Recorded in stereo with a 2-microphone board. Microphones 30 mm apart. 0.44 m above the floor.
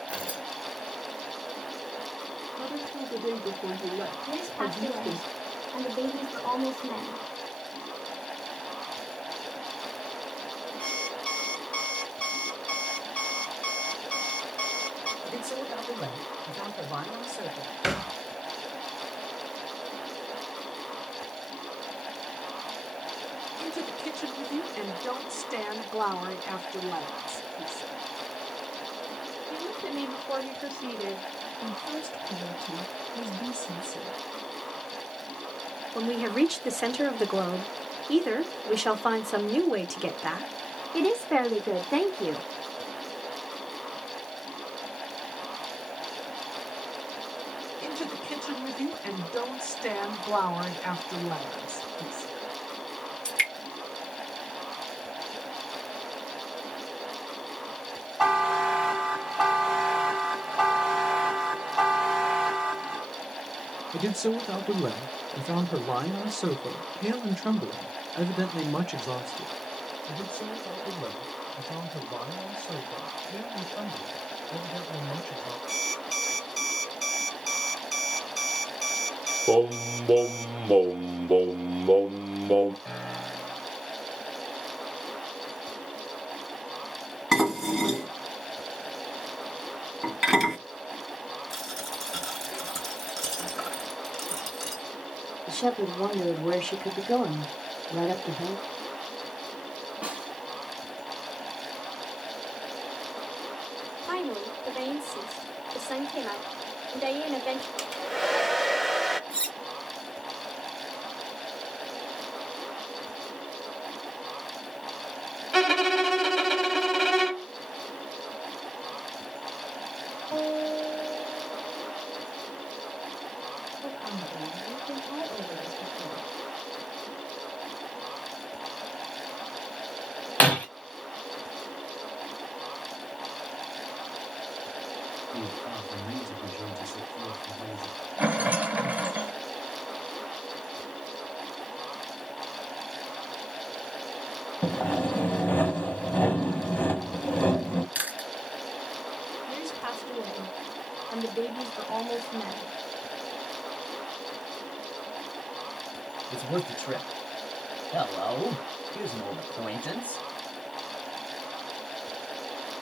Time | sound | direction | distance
0.1 | tearing paper | 50° right (ahead or behind) | 1.9 m
2.6 | a woman speaking | 30° right (ahead or behind) | 1.2 m
4.3 | a woman speaking | 20° left (ahead or behind) | 1.7 m
10.8 | an alarm clock | 45° left (ahead or behind) | 2.5 m
15.2 | a man speaking | 10° right (ahead or behind) | 2 m
17.8 | a thud | 10° right (ahead or behind) | 0.5 m
23.6 | a woman speaking | 15° left (ahead or behind) | 0.7 m
29.5 | a woman speaking | 30° right (ahead or behind) | 1.2 m
31.6 | a woman speaking | 30° left (ahead or behind) | 2.5 m
36.0 | a woman speaking | 5° right (ahead or behind) | 0.8 m
40.9 | a woman speaking | 25° left (ahead or behind) | 0.8 m
47.8 | a woman speaking | 30° left (ahead or behind) | 1.2 m
53.2 | dripping | 30° left (ahead or behind) | 2.5 m
58.2 | a buzzer | 20° right (ahead or behind) | 1.9 m
63.9 | a man speaking | 5° right (ahead or behind) | 0.7 m
70.1 | a man speaking | 45° left (ahead or behind) | 1.8 m
75.7 | an alarm clock | centre (ahead or behind) | 1.4 m
79.5 | singing | 30° right (ahead or behind) | 0.7 m
82.8 | a piano | 40° left (ahead or behind) | 2.5 m
87.3 | dishes clattering | 5° left (ahead or behind) | 2 m
91.5 | a dropped coin | 10° left (ahead or behind) | 2 m
95.5 | a woman speaking | 20° left (ahead or behind) | 1.0 m
100.0 | a snare drum | 45° right (ahead or behind) | 1.6 m
104.1 | a woman speaking | centre (ahead or behind) | 1.5 m
107.8 | a hair dryer | 10° right (ahead or behind) | 0.5 m
109.3 | cutlery clinking | 40° left (ahead or behind) | 2 m
115.5 | a violin | centre (ahead or behind) | 1.1 m
120.3 | a guitar | 50° left (ahead or behind) | 1.6 m
123.8 | a woman speaking | 25° left (ahead or behind) | 1.7 m
130.4 | breaking glass | 70° left (ahead or behind) | 1.5 m
135.3 | a man speaking | 5° left (ahead or behind) | 2.5 m
138.2 | a rattle | 65° right (ahead or behind) | 1.3 m
144.6 | sawing | 75° left (ahead or behind) | 0.8 m
147.9 | chewing | 80° right | 1.1 m
149.5 | a woman speaking | 10° right (ahead or behind) | 1.0 m
156.3 | a man speaking | 55° left (ahead or behind) | 1.6 m